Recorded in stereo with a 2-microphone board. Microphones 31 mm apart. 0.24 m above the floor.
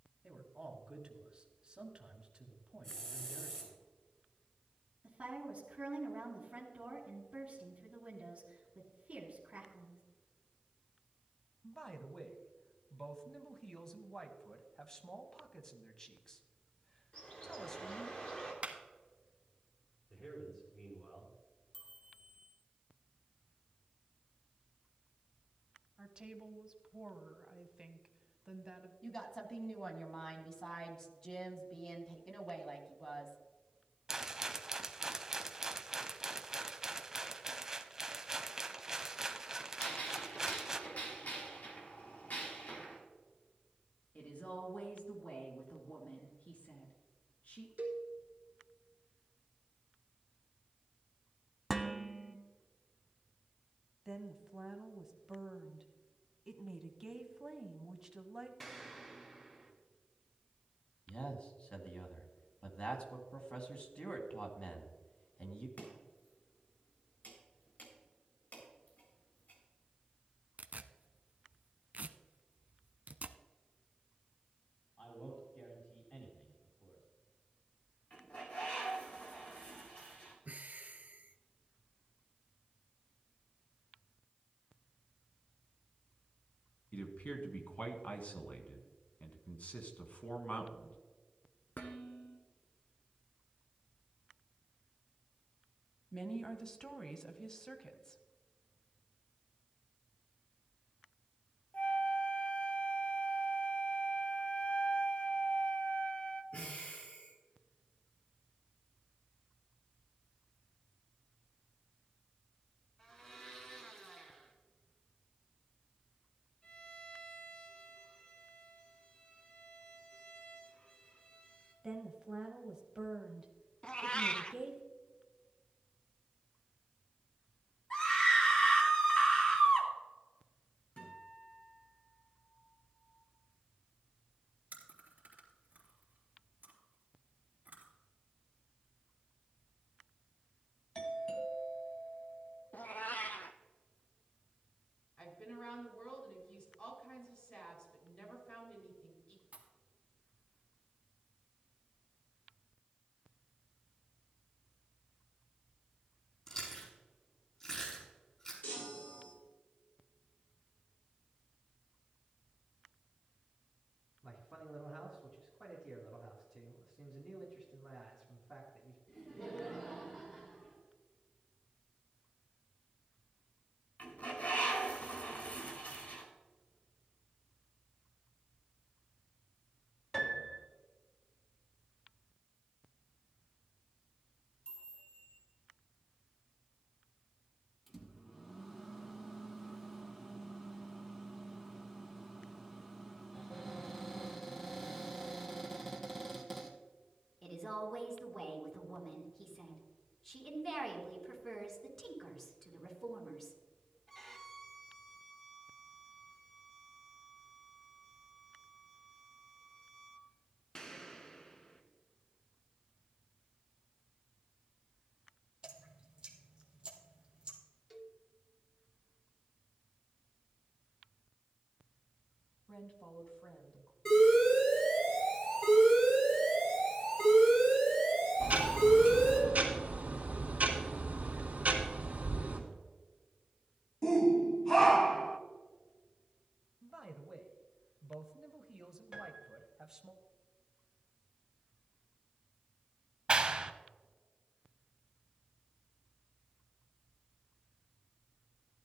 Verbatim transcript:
They were all good to us, sometimes to the point of embarrassment. The fire was curling around the front door and bursting through the windows with fierce cracklings. By the way, both Nimbleheels and Whitefoot have small pockets in their cheeks. Tell us when you... The herons, meanwhile, our table was poorer, I think, than that of... You got something new on your mind besides Jim's being taken away like he was. It is always the way with a woman, he said. She... Then the flannel was burned. It made a gay flame which delighted... Yes, said the other, but that's what Professor Stewart taught men. And you... I won't guarantee anything, of course. It appeared to be quite isolated and to consist of four mountains. Many are the stories of his circuits. Then the flannel was burned. It made a gay... I've been around the world and have used all kinds of salves, but never found anything equal. My funny little house, which is quite a dear little house too, assumes a new interest in my eyes from the fact that you... It is always the way with a woman, he said. She invariably prefers the tinkers to the reformers. Friend followed friend. By the way, both Nimbleheels and Whitefoot have small...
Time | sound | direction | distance
0.2 | a man speaking | 30° right (ahead or behind) | 1.9 m
2.8 | a hiss | 15° left (ahead or behind) | 5.5 m
5.0 | a woman speaking | 45° right (ahead or behind) | 2 m
11.6 | a man speaking | 20° left (ahead or behind) | 1.4 m
17.1 | a bird | 45° left (ahead or behind) | 3.5 m
18.6 | a clap | 50° right (ahead or behind) | 1.9 m
20.1 | a man speaking | 20° left (ahead or behind) | 5.5 m
21.7 | a chime | centre (ahead or behind) | 2.5 m
26.0 | a woman speaking | 25° right (ahead or behind) | 1.2 m
29.0 | a woman speaking | 25° left (ahead or behind) | 1.8 m
34.1 | a rattle | 15° right (ahead or behind) | 0.9 m
39.8 | a gunshot | 65° left (ahead or behind) | 4 m
44.1 | a woman speaking | 55° left (ahead or behind) | 3 m
47.8 | a cowbell | 70° right (ahead or behind) | 3.5 m
51.7 | dishes clattering | 5° right (ahead or behind) | 1.0 m
54.0 | a woman speaking | 10° right (ahead or behind) | 1.4 m
58.6 | an explosion | 10° left (ahead or behind) | 2.5 m
61.1 | a man speaking | 45° left (ahead or behind) | 1.9 m
65.8 | chopping | 70° left (ahead or behind) | 4 m
70.6 | tearing paper | 65° right (ahead or behind) | 0.6 m
75.0 | a man speaking | 45° left (ahead or behind) | 2 m
78.1 | a bird | 55° left (ahead or behind) | 4.5 m
80.5 | breathing | 65° right (ahead or behind) | 0.8 m
86.9 | a man speaking | 55° left (ahead or behind) | 1.8 m
91.8 | dishes clattering | 60° left (ahead or behind) | 1.8 m
96.1 | a woman speaking | 25° left (ahead or behind) | 1.1 m
101.7 | a flute | 50° left (ahead or behind) | 0.8 m
106.5 | breathing | 55° left (ahead or behind) | 4.5 m
113.0 | a blender | 20° left (ahead or behind) | 2 m
116.6 | a violin | 40° left (ahead or behind) | 2.5 m
121.8 | a woman speaking | 25° right (ahead or behind) | 1.2 m
123.8 | a cat meowing | 35° left (ahead or behind) | 0.5 m
127.9 | a scream | 35° left (ahead or behind) | 3 m
131.0 | a guitar | 45° left (ahead or behind) | 5.5 m
134.7 | chewing | 75° right (ahead or behind) | 3 m
140.9 | a doorbell | 25° left (ahead or behind) | 2 m
142.7 | a cat meowing | 75° left (ahead or behind) | 0.8 m
145.2 | a woman speaking | 35° left (ahead or behind) | 4 m
149.5 | a pop | 55° right (ahead or behind) | 2 m
156.5 | chewing | 20° left (ahead or behind) | 5.5 m
158.6 | a chime | 65° left (ahead or behind) | 5.5 m
164.2 | a man speaking | 15° left (ahead or behind) | 2.5 m
169.1 | laughter | 25° left (ahead or behind) | 4.5 m
174.0 | a bird | 60° left (ahead or behind) | 3 m
180.1 | a piano | 20° left (ahead or behind) | 1.9 m
184.7 | a chime | 25° left (ahead or behind) | 4 m
187.9 | a microwave | 5° left (ahead or behind) | 2.0 m
193.3 | a cupboard door | 15° left (ahead or behind) | 3 m
197.4 | a woman speaking | 10° left (ahead or behind) | 3.5 m
204.1 | a violin | 15° left (ahead or behind) | 1.3 m
210.8 | an explosion | 25° left (ahead or behind) | 1.3 m
215.6 | dripping | 35° right (ahead or behind) | 1.8 m
217.9 | a cowbell | 5° left (ahead or behind) | 1.0 m
222.7 | a woman speaking | 50° left (ahead or behind) | 1.9 m
224.1 | an alarm | 15° left (ahead or behind) | 5.5 m
228.4 | ticking | 65° right (ahead or behind) | 3 m
234.0 | a shout | 15° left (ahead or behind) | 1.2 m
236.8 | a man speaking | 20° right (ahead or behind) | 1.0 m
239.1 | a piano | 30° right (ahead or behind) | 1.5 m
243.3 | a clap | 35° right (ahead or behind) | 0.8 m